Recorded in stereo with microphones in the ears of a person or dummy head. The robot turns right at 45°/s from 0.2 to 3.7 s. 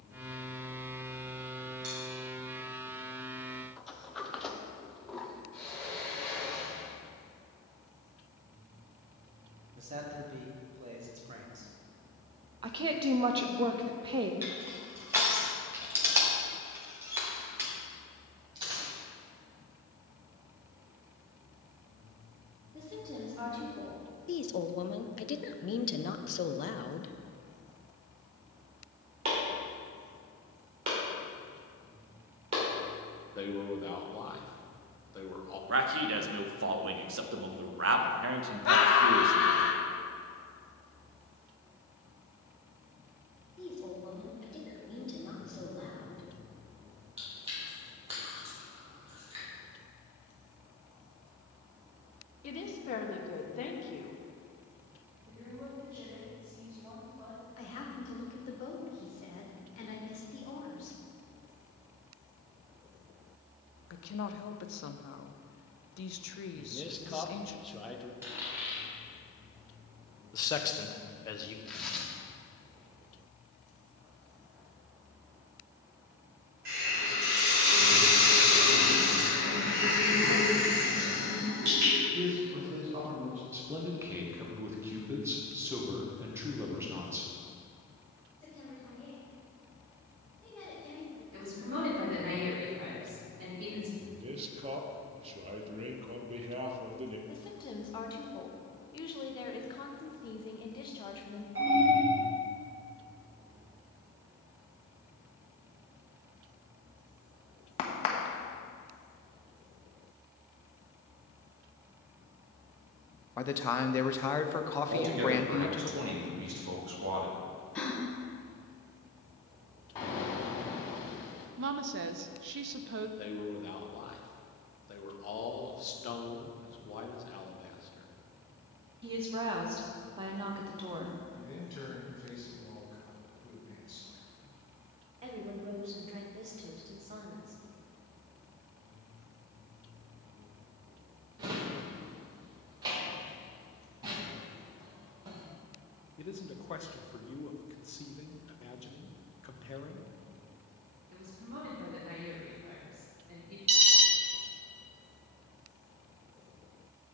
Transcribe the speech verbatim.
The Satyr bee plays its pranks. I can't do much work that pays. The symptoms are twofold. Please, old woman, I did not mean to knock so loud. They were without life. They were all... Rakid has no following except among the rabble. Harrington ah! Please, old woman, I did not mean to knock so loud. It is fairly good, thank you. Very well pictured. It seems you want the fun. I happened to look at the boat, he said, and I missed the oars. I cannot help it somehow. These trees. This couple tried to. The sexton, as you. This presents our most splendid cake covered with cupids, silver, and true lovers' knots. September twenty-eighth. They met at Kennington. It was promoted by the Nairi writers, and even this cup, which I drink on behalf of the name. The symptoms are twofold. Usually there is constant sneezing and discharge from the... By the time they retired for coffee Altogether, and brandy... perhaps twenty of the beast folk squatted. Mama says she supposed they were without life. They were all stone as white as alabaster. He is roused by a knock at the door. He then turned and faced the wall couple who advanced slightly. Everyone rose and drank this toast in silence. It isn't a question for you of conceiving, imagining, comparing. It was promoted by the Nairi writers, and it...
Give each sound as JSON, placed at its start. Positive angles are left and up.
{"t": 1.8, "sound": "chewing", "side_deg": -55, "distance_m": 3.0}
{"t": 3.8, "sound": "a sliding door", "side_deg": 0, "distance_m": 0.8}
{"t": 5.5, "sound": "a sliding door", "side_deg": 5, "distance_m": 3.5}
{"t": 9.8, "sound": "a man speaking", "side_deg": -45, "distance_m": 1.0}
{"t": 12.6, "sound": "a woman speaking", "side_deg": -30, "distance_m": 0.6}
{"t": 14.4, "sound": "crushing", "side_deg": -15, "distance_m": 1.2}
{"t": 18.6, "sound": "a dropped coin", "side_deg": -30, "distance_m": 2.5}
{"t": 22.7, "sound": "a woman speaking", "side_deg": -20, "distance_m": 3.0}
{"t": 24.3, "sound": "a woman speaking", "side_deg": 50, "distance_m": 0.7}
{"t": 29.2, "sound": "chopping", "side_deg": -40, "distance_m": 2.0}
{"t": 33.4, "sound": "a man speaking", "side_deg": 20, "distance_m": 1.0}
{"t": 35.7, "sound": "a man speaking", "side_deg": -80, "distance_m": 0.8}
{"t": 38.6, "sound": "a scream", "side_deg": 80, "distance_m": 1.2}
{"t": 43.6, "sound": "a woman speaking", "side_deg": 5, "distance_m": 2.5}
{"t": 47.2, "sound": "chewing", "side_deg": -35, "distance_m": 2.0}
{"t": 52.4, "sound": "a woman speaking", "side_deg": 45, "distance_m": 1.2}
{"t": 55.3, "sound": "a woman speaking", "side_deg": -20, "distance_m": 3.0}
{"t": 57.6, "sound": "a woman speaking", "side_deg": 40, "distance_m": 1.5}
{"t": 63.9, "sound": "a woman speaking", "side_deg": 70, "distance_m": 0.6}
{"t": 66.6, "sound": "a man speaking", "side_deg": 0, "distance_m": 0.8}
{"t": 68.2, "sound": "a dropped coin", "side_deg": -15, "distance_m": 2.5}
{"t": 70.3, "sound": "a man speaking", "side_deg": 30, "distance_m": 0.8}
{"t": 71.7, "sound": "tearing paper", "side_deg": 5, "distance_m": 1.6}
{"t": 76.7, "sound": "a hiss", "side_deg": -65, "distance_m": 3.5}
{"t": 82.1, "sound": "a man speaking", "side_deg": -45, "distance_m": 1.4}
{"t": 83.5, "sound": "a man speaking", "side_deg": -10, "distance_m": 1.3}
{"t": 88.4, "sound": "a woman speaking", "side_deg": 10, "distance_m": 3.0}
{"t": 91.3, "sound": "a woman speaking", "side_deg": -70, "distance_m": 3.5}
{"t": 94.0, "sound": "a man speaking", "side_deg": -35, "distance_m": 0.9}
{"t": 97.3, "sound": "a woman speaking", "side_deg": 25, "distance_m": 1.0}
{"t": 101.5, "sound": "an alarm", "side_deg": -80, "distance_m": 3.5}
{"t": 107.8, "sound": "a crack", "side_deg": 35, "distance_m": 1.1}
{"t": 113.4, "sound": "a man speaking", "side_deg": 20, "distance_m": 0.5}
{"t": 114.9, "sound": "a man speaking", "side_deg": -80, "distance_m": 1.3}
{"t": 117.8, "sound": "a gasp", "side_deg": 10, "distance_m": 1.5}
{"t": 120.0, "sound": "an explosion", "side_deg": 20, "distance_m": 3.5}
{"t": 121.6, "sound": "a woman speaking", "side_deg": -70, "distance_m": 0.5}
{"t": 123.2, "sound": "a man speaking", "side_deg": 50, "distance_m": 1.1}
{"t": 129.0, "sound": "a woman speaking", "side_deg": -30, "distance_m": 0.9}
{"t": 131.3, "sound": "a man speaking", "side_deg": 25, "distance_m": 2.5}
{"t": 135.2, "sound": "a woman speaking", "side_deg": -40, "distance_m": 1.1}
{"t": 141.4, "sound": "a drawer", "side_deg": -25, "distance_m": 1.0}
{"t": 146.2, "sound": "a man speaking", "side_deg": 35, "distance_m": 0.8}
{"t": 151.1, "sound": "a woman speaking", "side_deg": -50, "distance_m": 1.3}
{"t": 153.7, "sound": "an alarm", "side_deg": -40, "distance_m": 1.1}